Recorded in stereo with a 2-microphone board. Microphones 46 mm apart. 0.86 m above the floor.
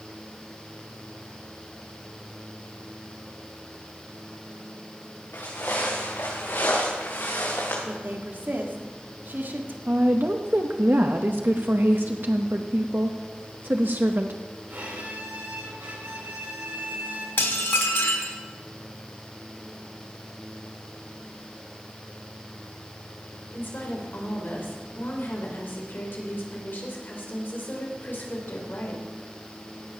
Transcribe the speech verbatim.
If they persist, she should... I don't think that is good for hasty-tempered people, said the servant. In spite of all this, long habit has secured to these pernicious customs a sort of prescriptive right.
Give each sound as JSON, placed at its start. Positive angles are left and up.
{"t": 5.3, "sound": "footsteps", "side_deg": 80, "distance_m": 5.5}
{"t": 7.8, "sound": "a woman speaking", "side_deg": -50, "distance_m": 1.7}
{"t": 9.9, "sound": "a woman speaking", "side_deg": -55, "distance_m": 0.8}
{"t": 14.7, "sound": "a violin", "side_deg": -45, "distance_m": 6.0}
{"t": 17.4, "sound": "dishes clattering", "side_deg": 70, "distance_m": 1.5}
{"t": 23.5, "sound": "a woman speaking", "side_deg": 55, "distance_m": 3.5}